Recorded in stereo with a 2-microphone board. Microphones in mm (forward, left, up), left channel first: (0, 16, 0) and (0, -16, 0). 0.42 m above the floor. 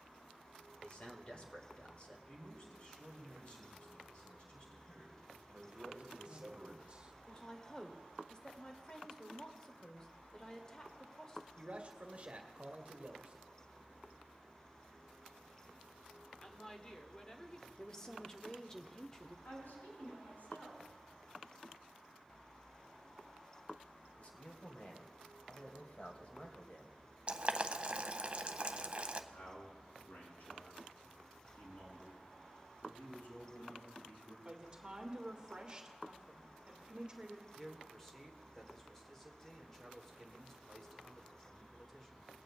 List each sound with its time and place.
0.8 s a man speaking: 40° left (ahead or behind), 1.6 m
2.3 s a man speaking: 50° left (ahead or behind), 2 m
5.5 s a man speaking: 35° right (ahead or behind), 1.7 m
7.3 s a woman speaking: 25° left (ahead or behind), 1.1 m
11.6 s a man speaking: 40° right (ahead or behind), 1.4 m
16.4 s a woman speaking: 25° left (ahead or behind), 0.9 m
17.8 s a woman speaking: 20° left (ahead or behind), 0.7 m
19.4 s a woman speaking: 80° left, 6 m
24.2 s a man speaking: 45° left (ahead or behind), 1.7 m
27.3 s boiling: 40° right (ahead or behind), 0.5 m
29.3 s a man speaking: 75° left (ahead or behind), 4.5 m
34.5 s a woman speaking: 25° right (ahead or behind), 1.6 m
37.6 s a man speaking: 15° left (ahead or behind), 1.2 m